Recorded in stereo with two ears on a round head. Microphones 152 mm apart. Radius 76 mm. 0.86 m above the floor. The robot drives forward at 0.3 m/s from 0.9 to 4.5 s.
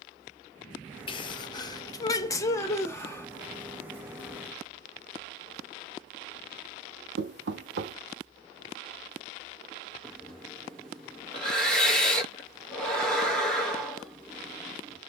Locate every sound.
1.1 s a sneeze: 30° left (ahead or behind), 0.6 m; by 3.3 s 15° left (ahead or behind), 1.1 m
7.2 s knocking: 70° right (ahead or behind), 0.7 m
10.0 s breathing: 5° left (ahead or behind), 1.3 m